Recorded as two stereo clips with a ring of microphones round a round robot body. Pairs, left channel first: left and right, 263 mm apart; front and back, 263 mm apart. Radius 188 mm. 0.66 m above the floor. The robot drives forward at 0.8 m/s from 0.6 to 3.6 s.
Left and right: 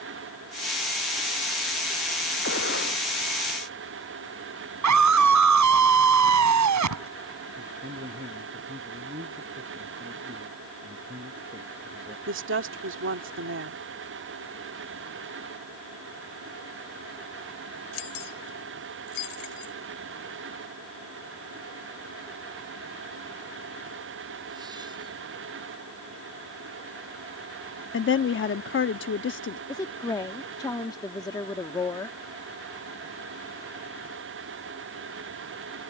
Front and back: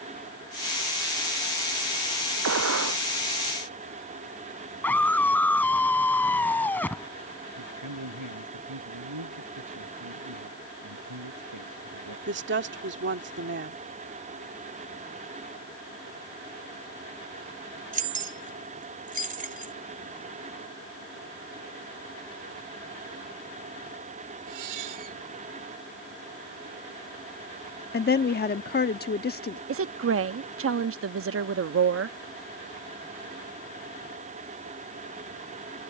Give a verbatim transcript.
This dust was once the man. And then we had him carted to a distance. Is it gray? Challenged the visitor with a roar.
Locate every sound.
2.4 s a gunshot: 155° left
4.8 s a scream: 85° right
7.6 s a man speaking: 160° right
12.3 s a woman speaking: 130° right
17.9 s keys jangling: 120° left
24.5 s a squeak: 170° right
27.9 s a woman speaking: 50° left
29.7 s a woman speaking: 165° left